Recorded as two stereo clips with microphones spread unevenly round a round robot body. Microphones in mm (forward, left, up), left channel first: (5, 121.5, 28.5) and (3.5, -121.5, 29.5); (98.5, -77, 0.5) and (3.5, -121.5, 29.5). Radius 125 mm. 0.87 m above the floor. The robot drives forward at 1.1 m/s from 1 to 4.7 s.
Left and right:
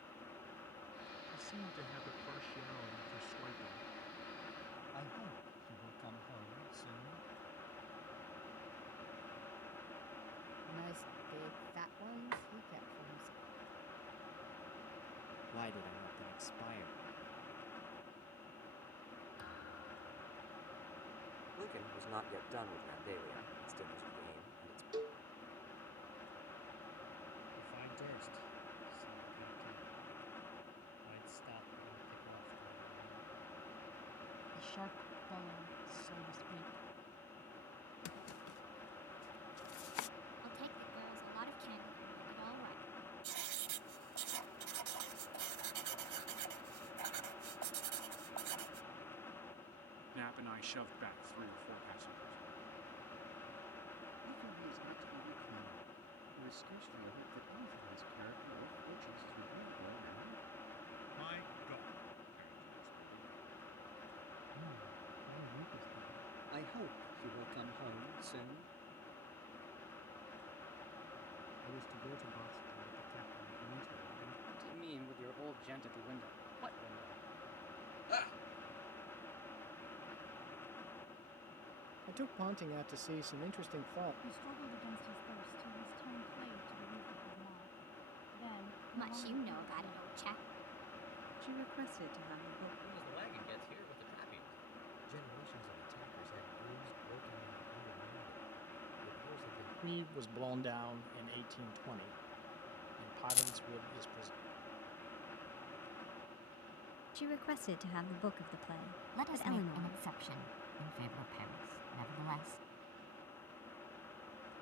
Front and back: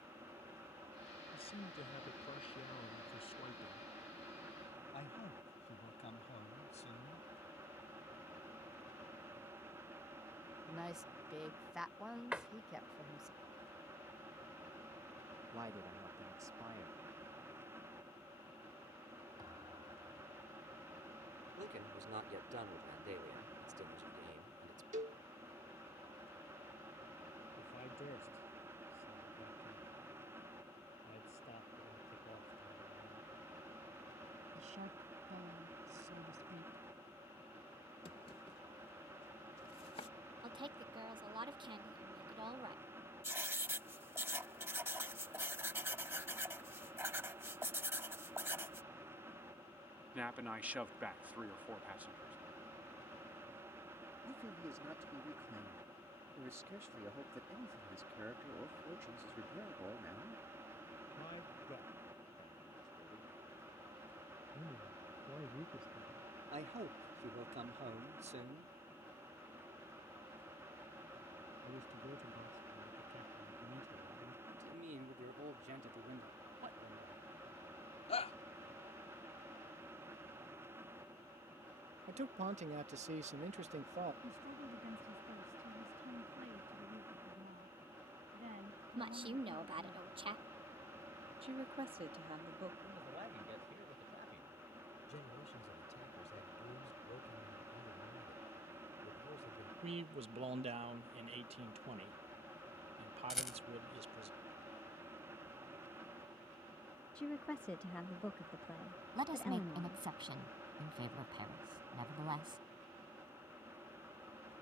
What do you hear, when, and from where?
1.3 s a man speaking: straight ahead; by 3.9 s 5° right
4.9 s a man speaking: 15° left
10.7 s a woman speaking: 55° right
12.3 s a door slam: 80° right
15.5 s a man speaking: 135° left
19.4 s a thud: 130° left
21.6 s a man speaking: 170° right
24.9 s a cowbell: 165° right
27.6 s a man speaking: 75° left
34.5 s a woman speaking: 175° left
38.0 s a drawer: 80° left
40.4 s a woman speaking: 105° right
43.2 s writing: 90° right
50.1 s a man speaking: 70° right
54.2 s a man speaking: 80° right
61.2 s a man speaking: 100° left
64.5 s a man speaking: 75° right
66.5 s a man speaking: 140° right
71.6 s a man speaking: 170° left
74.5 s a man speaking: 175° right
78.1 s a shout: 40° left
82.1 s a man speaking: 150° right
84.2 s a woman speaking: 160° left
89.0 s a woman speaking: 115° right
91.4 s a woman speaking: 120° right
92.8 s a man speaking: 145° left
95.1 s a man speaking: 45° left
99.8 s a man speaking: 160° right
103.3 s a rattle: 145° left
107.2 s a woman speaking: 95° left
109.2 s a woman speaking: 115° right